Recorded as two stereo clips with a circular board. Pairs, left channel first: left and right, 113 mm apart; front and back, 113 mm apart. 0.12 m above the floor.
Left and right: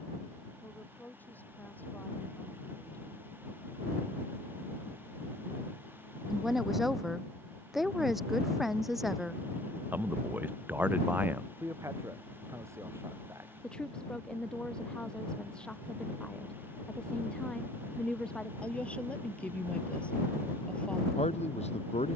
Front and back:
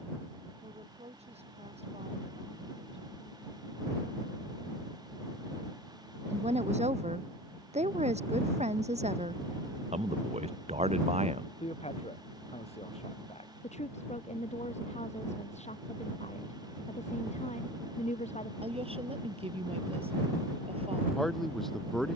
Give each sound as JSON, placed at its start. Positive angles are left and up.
{"t": 0.6, "sound": "a woman speaking", "azimuth_deg": 165}
{"t": 6.3, "sound": "a woman speaking", "azimuth_deg": 180}
{"t": 9.9, "sound": "a man speaking", "azimuth_deg": -165}
{"t": 11.6, "sound": "a man speaking", "azimuth_deg": -25}
{"t": 13.6, "sound": "a woman speaking", "azimuth_deg": 10}
{"t": 18.6, "sound": "a woman speaking", "azimuth_deg": 170}
{"t": 21.2, "sound": "a man speaking", "azimuth_deg": 85}